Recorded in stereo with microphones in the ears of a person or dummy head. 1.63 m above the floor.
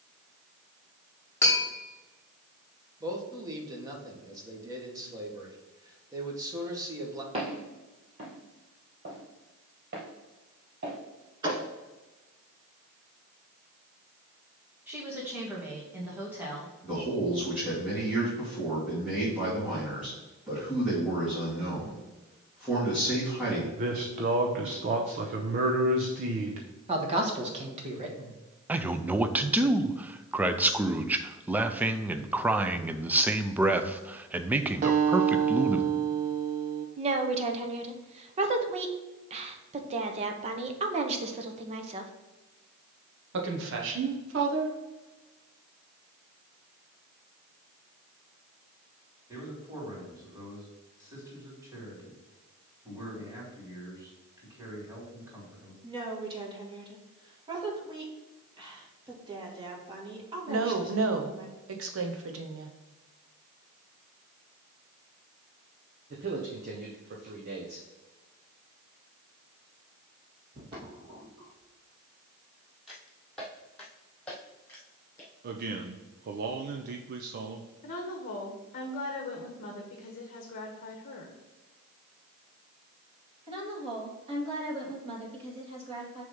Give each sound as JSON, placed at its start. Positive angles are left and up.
{"t": 1.4, "sound": "tapping", "side_deg": 15, "distance_m": 2.0}
{"t": 3.0, "sound": "a man speaking", "side_deg": -20, "distance_m": 1.6}
{"t": 7.3, "sound": "footsteps", "side_deg": -30, "distance_m": 3.0}
{"t": 11.4, "sound": "a thud", "side_deg": -30, "distance_m": 2.0}
{"t": 14.9, "sound": "a woman speaking", "side_deg": -10, "distance_m": 2.0}
{"t": 16.8, "sound": "a man speaking", "side_deg": -10, "distance_m": 2.5}
{"t": 23.8, "sound": "a man speaking", "side_deg": -40, "distance_m": 0.8}
{"t": 26.9, "sound": "a man speaking", "side_deg": -40, "distance_m": 1.4}
{"t": 28.7, "sound": "a man speaking", "side_deg": -10, "distance_m": 0.6}
{"t": 34.8, "sound": "a guitar", "side_deg": -45, "distance_m": 0.8}
{"t": 37.0, "sound": "a woman speaking", "side_deg": -40, "distance_m": 1.0}
{"t": 43.3, "sound": "a woman speaking", "side_deg": -75, "distance_m": 1.3}
{"t": 49.3, "sound": "a man speaking", "side_deg": -15, "distance_m": 3.5}
{"t": 55.8, "sound": "a woman speaking", "side_deg": -25, "distance_m": 2.0}
{"t": 60.5, "sound": "a woman speaking", "side_deg": -75, "distance_m": 1.0}
{"t": 66.1, "sound": "a man speaking", "side_deg": -50, "distance_m": 1.0}
{"t": 70.5, "sound": "footsteps", "side_deg": -30, "distance_m": 1.8}
{"t": 75.4, "sound": "a man speaking", "side_deg": -55, "distance_m": 0.7}
{"t": 77.8, "sound": "a woman speaking", "side_deg": 40, "distance_m": 1.3}
{"t": 83.5, "sound": "a woman speaking", "side_deg": -30, "distance_m": 2.5}